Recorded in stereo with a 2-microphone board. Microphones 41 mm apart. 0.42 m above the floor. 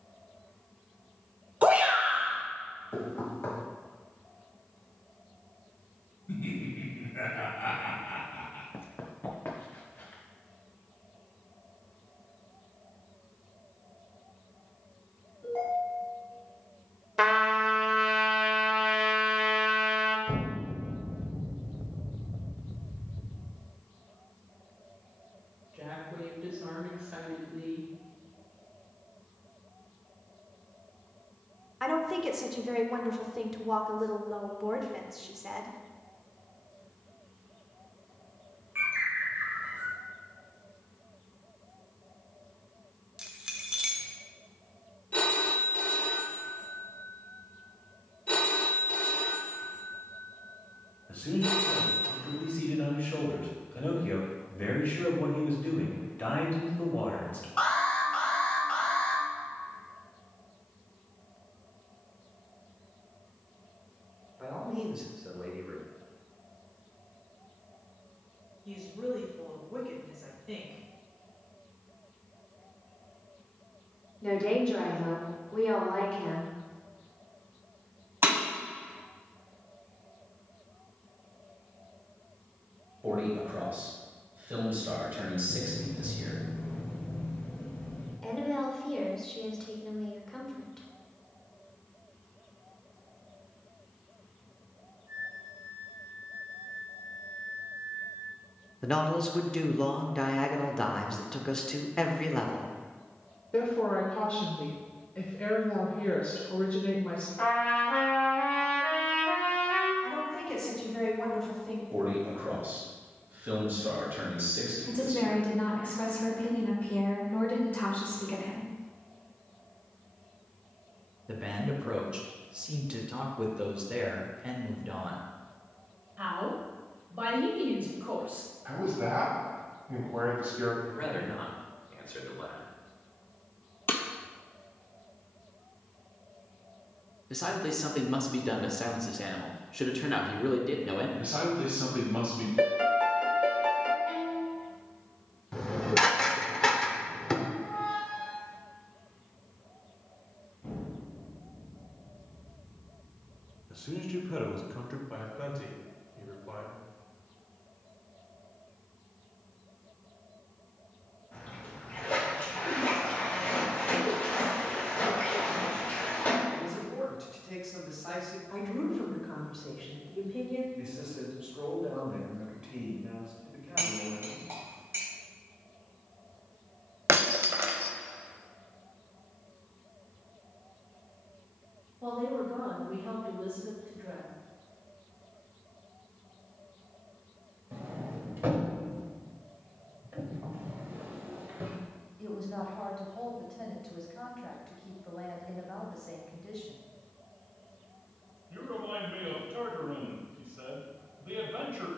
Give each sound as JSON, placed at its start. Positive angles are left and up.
{"t": 1.6, "sound": "a shout", "side_deg": -40, "distance_m": 0.9}
{"t": 2.9, "sound": "knocking", "side_deg": 70, "distance_m": 1.3}
{"t": 6.3, "sound": "laughter", "side_deg": 65, "distance_m": 2.0}
{"t": 8.7, "sound": "running footsteps", "side_deg": 65, "distance_m": 0.9}
{"t": 15.4, "sound": "a ringtone", "side_deg": 65, "distance_m": 3.0}
{"t": 17.2, "sound": "a trumpet", "side_deg": -10, "distance_m": 0.6}
{"t": 20.3, "sound": "an explosion", "side_deg": -40, "distance_m": 0.6}
{"t": 25.7, "sound": "a woman speaking", "side_deg": -35, "distance_m": 1.5}
{"t": 31.8, "sound": "a woman speaking", "side_deg": -10, "distance_m": 0.7}
{"t": 38.8, "sound": "a bird", "side_deg": -55, "distance_m": 1.2}
{"t": 43.2, "sound": "keys jangling", "side_deg": -20, "distance_m": 0.8}
{"t": 45.1, "sound": "a phone ringing", "side_deg": 30, "distance_m": 0.8}
{"t": 51.1, "sound": "a man speaking", "side_deg": 45, "distance_m": 1.8}
{"t": 57.6, "sound": "an alarm", "side_deg": 30, "distance_m": 1.2}
{"t": 64.4, "sound": "a man speaking", "side_deg": -15, "distance_m": 1.5}
{"t": 68.7, "sound": "a woman speaking", "side_deg": 5, "distance_m": 1.5}
{"t": 74.2, "sound": "a woman speaking", "side_deg": 25, "distance_m": 1.1}
{"t": 78.2, "sound": "breaking glass", "side_deg": -75, "distance_m": 1.7}
{"t": 83.0, "sound": "a man speaking", "side_deg": -55, "distance_m": 2.0}
{"t": 85.5, "sound": "footsteps", "side_deg": 50, "distance_m": 0.9}
{"t": 88.2, "sound": "a woman speaking", "side_deg": 10, "distance_m": 1.2}
{"t": 95.1, "sound": "a flute", "side_deg": -85, "distance_m": 2.5}
{"t": 98.8, "sound": "a man speaking", "side_deg": 15, "distance_m": 0.7}
{"t": 103.5, "sound": "a woman speaking", "side_deg": 35, "distance_m": 1.0}
{"t": 107.4, "sound": "a trumpet", "side_deg": 45, "distance_m": 3.0}
{"t": 110.0, "sound": "a woman speaking", "side_deg": 10, "distance_m": 2.0}
{"t": 111.9, "sound": "a man speaking", "side_deg": -60, "distance_m": 3.0}
{"t": 114.8, "sound": "a woman speaking", "side_deg": 40, "distance_m": 1.7}
{"t": 121.3, "sound": "a man speaking", "side_deg": -30, "distance_m": 1.1}
{"t": 126.2, "sound": "a woman speaking", "side_deg": -45, "distance_m": 1.6}
{"t": 128.7, "sound": "a man speaking", "side_deg": -55, "distance_m": 2.5}
{"t": 130.9, "sound": "a man speaking", "side_deg": 40, "distance_m": 1.5}
{"t": 133.9, "sound": "breaking glass", "side_deg": 65, "distance_m": 0.7}
{"t": 137.3, "sound": "a man speaking", "side_deg": 10, "distance_m": 0.8}
{"t": 141.2, "sound": "a man speaking", "side_deg": -35, "distance_m": 2.5}
{"t": 142.6, "sound": "a piano", "side_deg": -30, "distance_m": 0.7}
{"t": 144.1, "sound": "a violin", "side_deg": -45, "distance_m": 1.2}
{"t": 145.5, "sound": "dishes clattering", "side_deg": 15, "distance_m": 0.7}
{"t": 147.5, "sound": "a squeak", "side_deg": 70, "distance_m": 3.0}
{"t": 150.6, "sound": "an explosion", "side_deg": 50, "distance_m": 2.0}
{"t": 153.7, "sound": "a man speaking", "side_deg": 10, "distance_m": 0.9}
{"t": 155.1, "sound": "a man speaking", "side_deg": 15, "distance_m": 1.6}
{"t": 161.3, "sound": "a splash", "side_deg": 45, "distance_m": 2.5}
{"t": 166.5, "sound": "a man speaking", "side_deg": 0, "distance_m": 2.0}
{"t": 168.5, "sound": "a woman speaking", "side_deg": 10, "distance_m": 1.9}
{"t": 170.7, "sound": "a man speaking", "side_deg": -25, "distance_m": 1.8}
{"t": 173.8, "sound": "cutlery clinking", "side_deg": -65, "distance_m": 1.2}
{"t": 177.1, "sound": "breaking glass", "side_deg": -85, "distance_m": 0.5}
{"t": 182.0, "sound": "a woman speaking", "side_deg": -55, "distance_m": 2.0}
{"t": 187.7, "sound": "a sliding door", "side_deg": -60, "distance_m": 1.0}
{"t": 192.2, "sound": "a woman speaking", "side_deg": 15, "distance_m": 1.6}
{"t": 198.5, "sound": "a man speaking", "side_deg": -60, "distance_m": 1.9}